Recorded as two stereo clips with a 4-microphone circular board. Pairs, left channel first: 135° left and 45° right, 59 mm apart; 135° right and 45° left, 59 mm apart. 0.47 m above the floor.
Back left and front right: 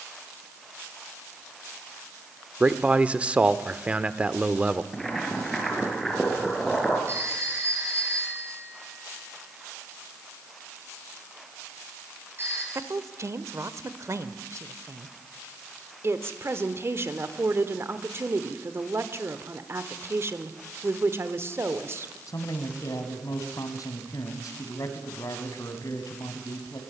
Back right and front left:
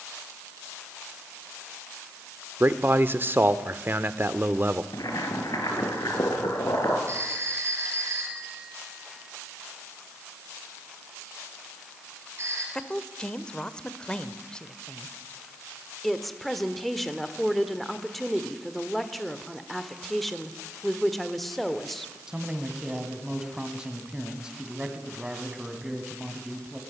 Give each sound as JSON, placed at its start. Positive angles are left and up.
{"t": 2.6, "sound": "a man speaking", "azimuth_deg": 15, "distance_m": 1.0}
{"t": 4.9, "sound": "boiling", "azimuth_deg": -135, "distance_m": 4.0}
{"t": 7.1, "sound": "a phone ringing", "azimuth_deg": 5, "distance_m": 7.0}
{"t": 12.8, "sound": "a woman speaking", "azimuth_deg": -65, "distance_m": 1.3}
{"t": 16.0, "sound": "a woman speaking", "azimuth_deg": -50, "distance_m": 1.5}
{"t": 22.3, "sound": "a man speaking", "azimuth_deg": 120, "distance_m": 3.0}